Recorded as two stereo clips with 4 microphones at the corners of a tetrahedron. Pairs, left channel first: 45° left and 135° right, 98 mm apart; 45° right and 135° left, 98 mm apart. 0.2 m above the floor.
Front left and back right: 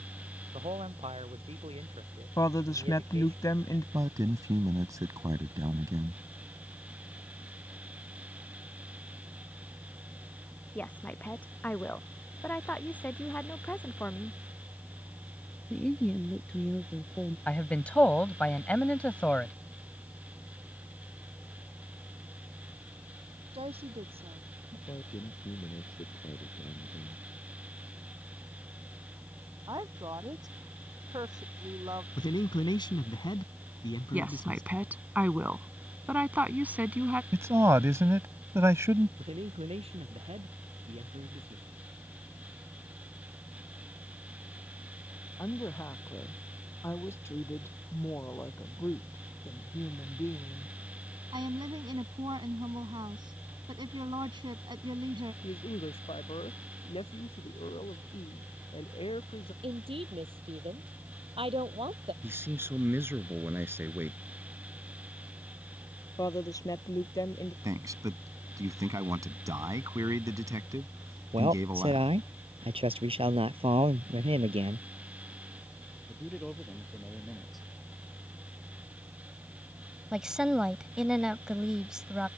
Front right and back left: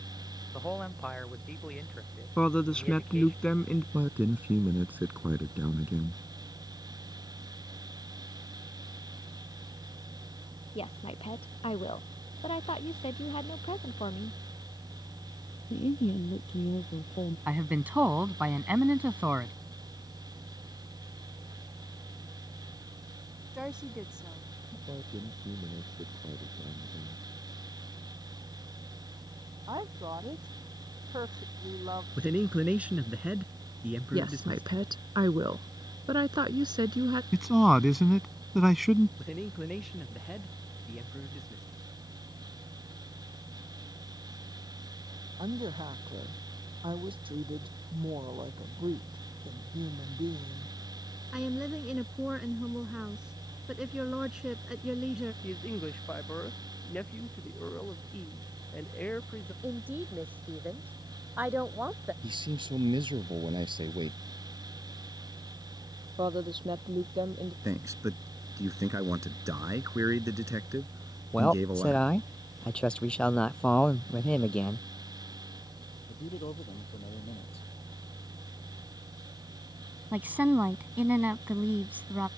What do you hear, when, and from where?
0.5 s a man speaking: 130° right
2.4 s a woman speaking: 30° left
3.9 s a man speaking: 160° right
10.8 s a woman speaking: 30° right
15.7 s a woman speaking: 35° right
17.5 s a man speaking: 95° left
23.5 s a woman speaking: 145° right
24.9 s a man speaking: 85° left
29.7 s a woman speaking: straight behind
32.2 s a man speaking: 65° left
34.1 s a woman speaking: 155° left
37.3 s a man speaking: 140° right
39.2 s a man speaking: 135° right
45.4 s a woman speaking: 110° left
51.3 s a woman speaking: 145° right
55.4 s a man speaking: 30° left
59.6 s a woman speaking: 155° right
62.2 s a man speaking: 160° left
66.2 s a woman speaking: 100° left
67.6 s a man speaking: 175° right
71.3 s a man speaking: 125° right
76.1 s a man speaking: 45° right
80.1 s a woman speaking: 155° left